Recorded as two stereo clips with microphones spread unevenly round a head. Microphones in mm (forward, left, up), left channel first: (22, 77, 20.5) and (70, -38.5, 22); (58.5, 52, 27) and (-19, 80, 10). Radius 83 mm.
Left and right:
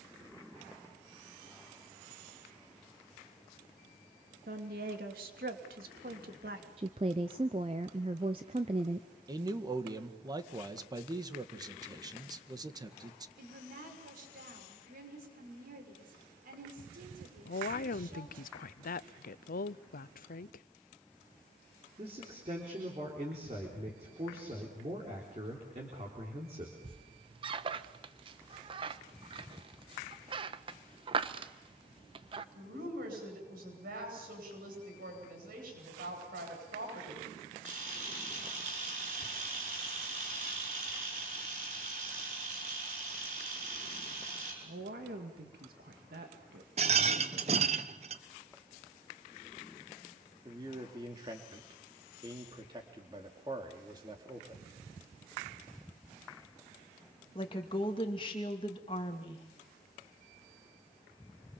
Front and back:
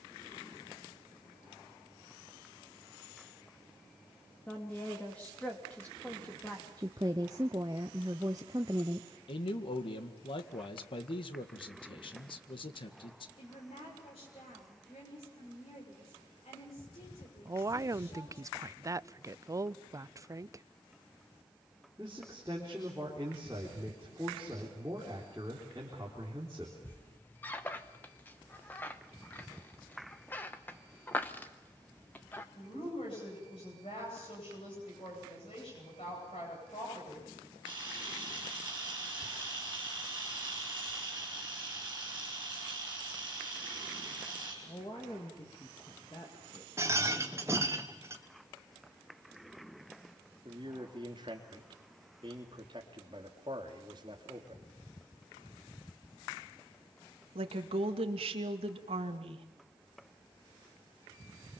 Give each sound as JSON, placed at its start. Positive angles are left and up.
{"t": 4.5, "sound": "a woman speaking", "azimuth_deg": -100, "distance_m": 3.0}
{"t": 6.8, "sound": "a woman speaking", "azimuth_deg": -125, "distance_m": 0.6}
{"t": 9.3, "sound": "a man speaking", "azimuth_deg": -10, "distance_m": 1.9}
{"t": 13.4, "sound": "a woman speaking", "azimuth_deg": -65, "distance_m": 6.0}
{"t": 17.4, "sound": "a woman speaking", "azimuth_deg": 105, "distance_m": 0.6}
{"t": 22.0, "sound": "a man speaking", "azimuth_deg": -125, "distance_m": 4.0}
{"t": 26.8, "sound": "a squeak", "azimuth_deg": -60, "distance_m": 0.8}
{"t": 32.5, "sound": "a woman speaking", "azimuth_deg": -70, "distance_m": 9.5}
{"t": 37.6, "sound": "a camera shutter", "azimuth_deg": -115, "distance_m": 7.5}
{"t": 44.6, "sound": "a woman speaking", "azimuth_deg": -85, "distance_m": 2.5}
{"t": 46.8, "sound": "a rattle", "azimuth_deg": -120, "distance_m": 0.9}
{"t": 50.5, "sound": "a man speaking", "azimuth_deg": -135, "distance_m": 3.0}
{"t": 57.4, "sound": "a woman speaking", "azimuth_deg": 175, "distance_m": 2.5}